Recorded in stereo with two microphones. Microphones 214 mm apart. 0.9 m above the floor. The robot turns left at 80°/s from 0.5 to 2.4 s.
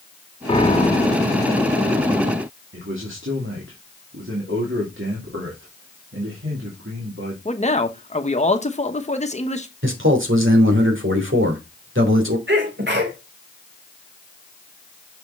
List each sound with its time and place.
0.5 s a piano: 20° left (ahead or behind), 1.0 m; by 1.4 s 25° left (ahead or behind), 1.0 m
2.7 s a man speaking: 65° right (ahead or behind), 2.5 m
7.5 s a man speaking: 30° left (ahead or behind), 1.2 m
9.8 s a man speaking: 65° right (ahead or behind), 3 m
12.5 s a sneeze: 55° right (ahead or behind), 3.5 m